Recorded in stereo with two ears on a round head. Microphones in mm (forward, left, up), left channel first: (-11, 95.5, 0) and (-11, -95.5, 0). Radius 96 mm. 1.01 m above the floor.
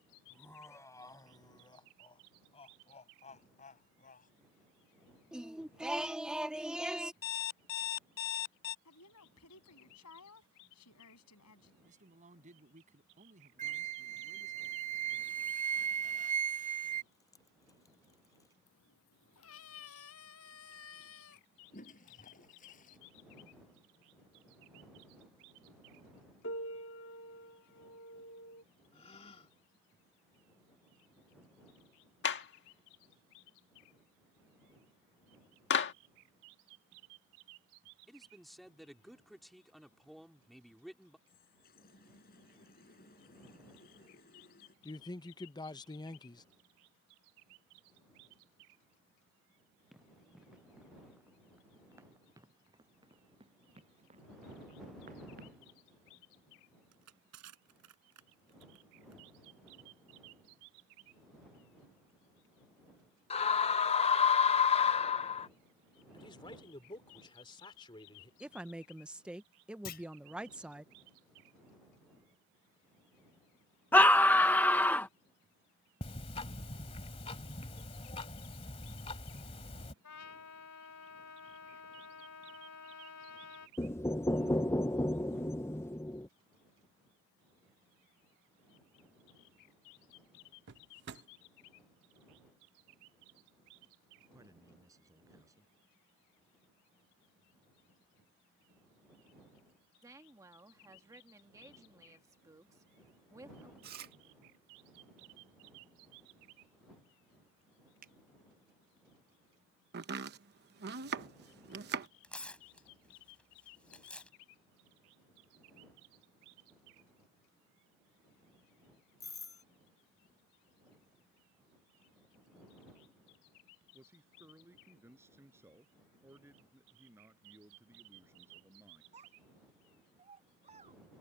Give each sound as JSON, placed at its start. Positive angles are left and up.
{"t": 0.3, "sound": "laughter", "side_deg": 10}
{"t": 5.3, "sound": "singing", "side_deg": -5}
{"t": 7.2, "sound": "an alarm clock", "side_deg": 65}
{"t": 8.8, "sound": "a woman speaking", "side_deg": 85}
{"t": 11.8, "sound": "a man speaking", "side_deg": -35}
{"t": 13.6, "sound": "a flute", "side_deg": -35}
{"t": 17.1, "sound": "dripping", "side_deg": 15}
{"t": 18.7, "sound": "a cat meowing", "side_deg": 75}
{"t": 21.7, "sound": "a toilet flushing", "side_deg": 40}
{"t": 26.4, "sound": "a piano", "side_deg": 60}
{"t": 28.9, "sound": "a gasp", "side_deg": 25}
{"t": 32.2, "sound": "a clap", "side_deg": 60}
{"t": 38.1, "sound": "a man speaking", "side_deg": 0}
{"t": 41.3, "sound": "a running tap", "side_deg": 45}
{"t": 44.9, "sound": "a man speaking", "side_deg": 20}
{"t": 49.9, "sound": "running footsteps", "side_deg": 0}
{"t": 56.9, "sound": "crushing", "side_deg": -90}
{"t": 63.3, "sound": "a scream", "side_deg": 30}
{"t": 66.1, "sound": "a man speaking", "side_deg": 20}
{"t": 68.4, "sound": "a woman speaking", "side_deg": -5}
{"t": 69.8, "sound": "a clunk", "side_deg": 45}
{"t": 73.9, "sound": "a scream", "side_deg": 10}
{"t": 76.0, "sound": "ticking", "side_deg": 25}
{"t": 80.0, "sound": "a trumpet", "side_deg": 80}
{"t": 83.8, "sound": "knocking", "side_deg": 10}
{"t": 90.7, "sound": "a drawer", "side_deg": -55}
{"t": 94.3, "sound": "a man speaking", "side_deg": -15}
{"t": 100.0, "sound": "a woman speaking", "side_deg": -15}
{"t": 103.8, "sound": "chewing", "side_deg": -45}
{"t": 108.0, "sound": "a finger snap", "side_deg": -40}
{"t": 109.9, "sound": "chopping", "side_deg": -50}
{"t": 112.2, "sound": "tearing paper", "side_deg": 5}
{"t": 119.2, "sound": "a doorbell", "side_deg": 15}
{"t": 123.9, "sound": "a man speaking", "side_deg": -10}
{"t": 129.1, "sound": "a child speaking", "side_deg": -30}